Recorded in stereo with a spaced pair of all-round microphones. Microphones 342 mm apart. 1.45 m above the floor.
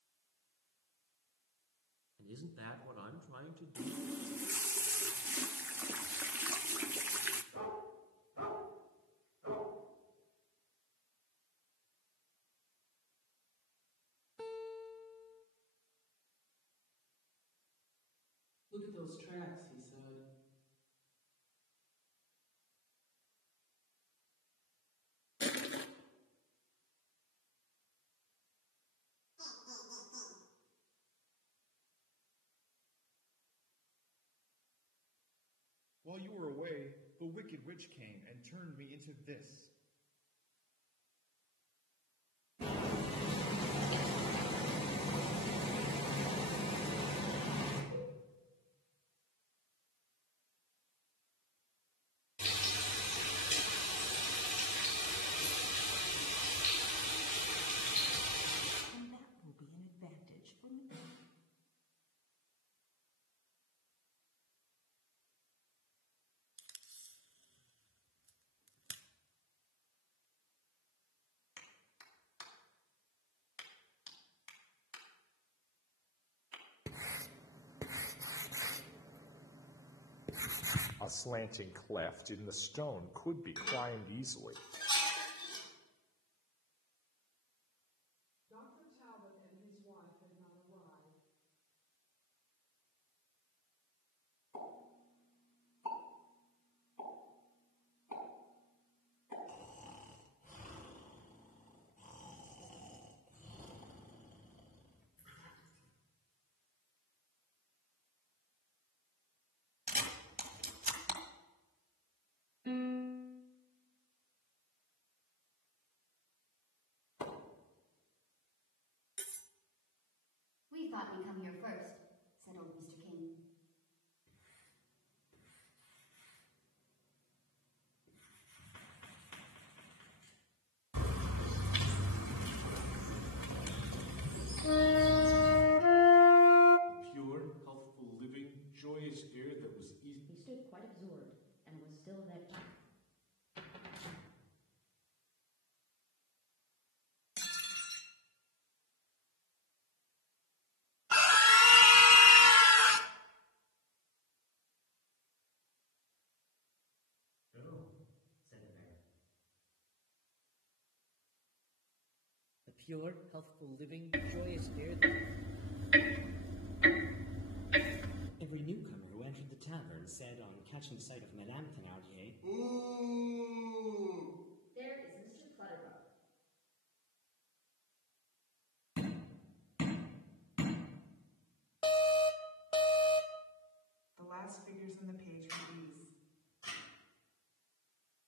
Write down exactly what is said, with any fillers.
And isn't that what I'm trying to do? Look at those tracks, he said. While you were away, the wicked witch came and turned me into this. A slanting cleft in the stone could be climbed easily. Doctor Talbot and his wife had not arrived. We thought we'd come here first, said old Mister King. Pure, healthful living, joyous air that was easy. He stood quite absorbed, and was still that. The pure, healthful living, joyous air that... Every newcomer who entered the tavern said on catching sight of Madame Thénardier, "Ooh! There is Mister Clutterbuck." The last figures on the page were these.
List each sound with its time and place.
2.2 s a man speaking: 45° right (ahead or behind), 1.2 m
3.8 s a running tap: 5° right (ahead or behind), 0.5 m
7.5 s a dog barking: 45° right (ahead or behind), 3 m
14.4 s a guitar: centre (ahead or behind), 0.9 m
18.7 s a woman speaking: 20° left (ahead or behind), 4 m
25.4 s crushing: 35° left (ahead or behind), 0.8 m
29.4 s laughter: 20° left (ahead or behind), 4 m
36.0 s a man speaking: 25° right (ahead or behind), 1.1 m
42.6 s boiling: 15° left (ahead or behind), 2 m
47.9 s a cowbell: 70° left (ahead or behind), 7.5 m
52.4 s frying: 20° left (ahead or behind), 4 m
58.9 s a woman speaking: 75° left (ahead or behind), 1.1 m
60.9 s a snare drum: 35° left (ahead or behind), 2.5 m
66.6 s tape being pulled: 40° right (ahead or behind), 0.6 m
71.6 s a clap: 70° left (ahead or behind), 2 m
76.9 s writing: 10° right (ahead or behind), 0.6 m
81.0 s a man speaking: 10° left (ahead or behind), 0.6 m
83.6 s dishes clattering: 15° left (ahead or behind), 3 m
88.5 s a woman speaking: 5° right (ahead or behind), 6.5 m
94.5 s a pop: 60° left (ahead or behind), 5 m
99.5 s snoring: 25° left (ahead or behind), 1.6 m
105.2 s a splash: 40° left (ahead or behind), 6 m
109.9 s a camera shutter: 25° right (ahead or behind), 1.7 m
112.7 s a piano: 30° right (ahead or behind), 1.3 m
117.2 s a splash: 60° left (ahead or behind), 2.5 m
119.2 s cutlery clinking: 35° right (ahead or behind), 0.6 m
120.7 s a woman speaking: 80° right, 2.5 m
124.3 s writing: 65° left (ahead or behind), 4 m
130.9 s a bird: 75° right (ahead or behind), 2.5 m
134.6 s a flute: 45° left (ahead or behind), 0.5 m
136.9 s a man speaking: 80° left, 1.9 m
140.3 s a woman speaking: 5° left (ahead or behind), 1.9 m
142.5 s a cupboard door: 15° right (ahead or behind), 1.7 m
147.4 s dishes clattering: 35° left (ahead or behind), 0.9 m
151.1 s a scream: 50° left (ahead or behind), 0.7 m
157.5 s a man speaking: 40° left (ahead or behind), 6 m
162.7 s a man speaking: 25° right (ahead or behind), 0.8 m
164.1 s ticking: 35° right (ahead or behind), 1.1 m
168.4 s a man speaking: 15° left (ahead or behind), 1.3 m
172.4 s a shout: 55° right (ahead or behind), 2.5 m
174.8 s a woman speaking: 25° right (ahead or behind), 4.5 m
179.0 s hammering: 50° left (ahead or behind), 5.5 m
181.8 s an alarm: 15° left (ahead or behind), 0.8 m
184.2 s a woman speaking: 85° right, 3 m
185.5 s a camera shutter: 10° left (ahead or behind), 6.5 m